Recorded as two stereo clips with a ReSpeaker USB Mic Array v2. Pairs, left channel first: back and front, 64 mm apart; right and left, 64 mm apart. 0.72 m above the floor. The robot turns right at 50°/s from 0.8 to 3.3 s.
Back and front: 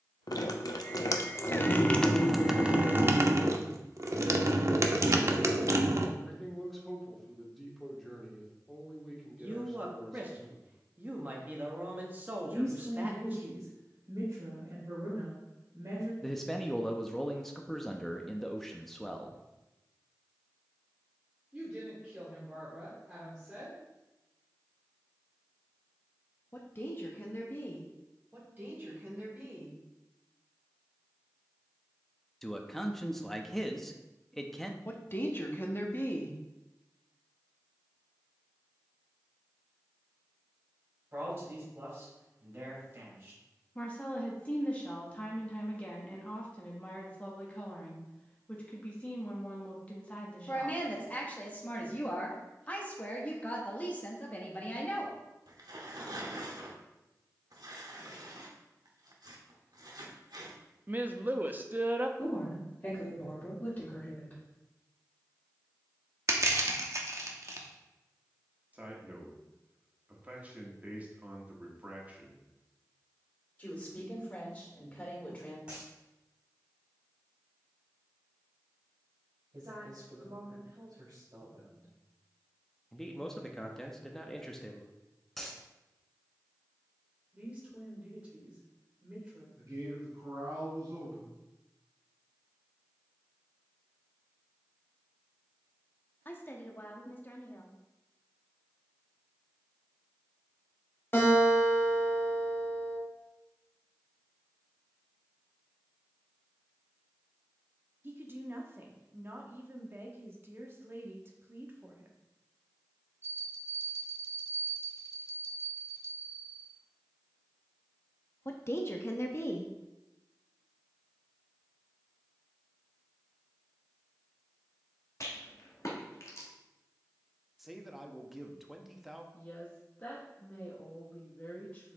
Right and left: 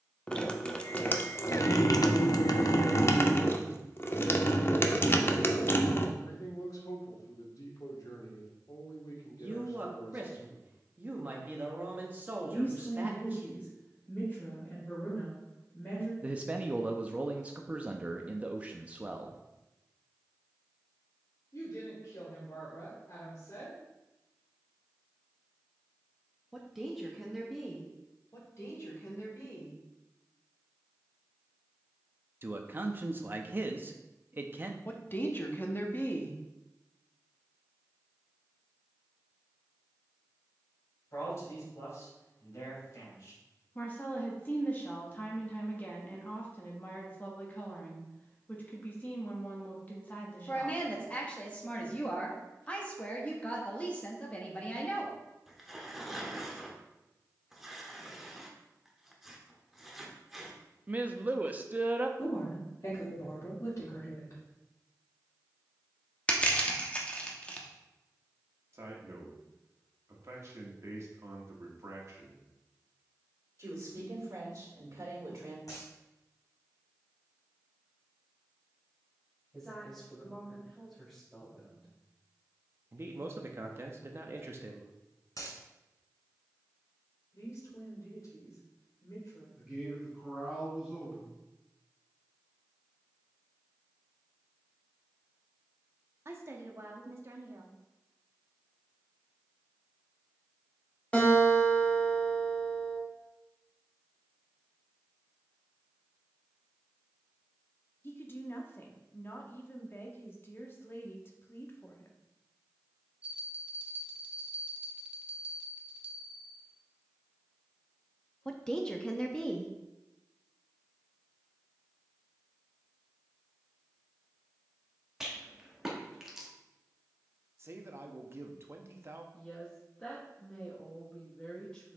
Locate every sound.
0.3 s dripping: 165° right, 0.6 m; by 6.1 s 40° right, 0.6 m
6.2 s a man speaking: 90° right, 1.5 m
9.4 s a man speaking: 45° left, 1.0 m
12.5 s a woman speaking: 35° right, 3 m
16.2 s a man speaking: 100° left, 0.5 m
21.5 s a woman speaking: 70° right, 1.7 m
26.5 s a woman speaking: 175° left, 0.8 m
28.3 s a woman speaking: 50° right, 3 m
32.4 s a man speaking: 95° left, 0.6 m
34.9 s a woman speaking: 135° right, 0.8 m
41.1 s a man speaking: 50° right, 3.5 m
43.8 s a woman speaking: 125° right, 1.2 m
50.5 s a woman speaking: 135° right, 1.1 m
55.5 s tearing paper: straight ahead, 1.0 m
60.9 s a woman speaking: 40° left, 0.6 m
62.2 s a woman speaking: 120° right, 1.9 m
66.3 s crushing: 25° right, 0.9 m
68.7 s a man speaking: 60° left, 1.4 m
73.6 s a woman speaking: 115° left, 2.5 m
75.7 s a dropped coin: 70° right, 3 m
79.5 s a woman speaking: 5° right, 3.5 m
82.9 s a man speaking: 100° left, 0.7 m
85.4 s a dropped coin: 95° right, 1.3 m
87.3 s a woman speaking: 65° right, 3 m
89.6 s a man speaking: 5° left, 3 m
96.2 s a woman speaking: 125° left, 1.0 m
101.1 s a guitar: 145° right, 1.4 m
108.0 s a woman speaking: 50° right, 1.0 m
113.2 s a bell: 25° left, 0.9 m
118.5 s a woman speaking: 160° right, 0.5 m
125.2 s a rattle: 170° left, 1.2 m
127.6 s a man speaking: 85° left, 0.7 m
129.3 s a woman speaking: 155° right, 1.0 m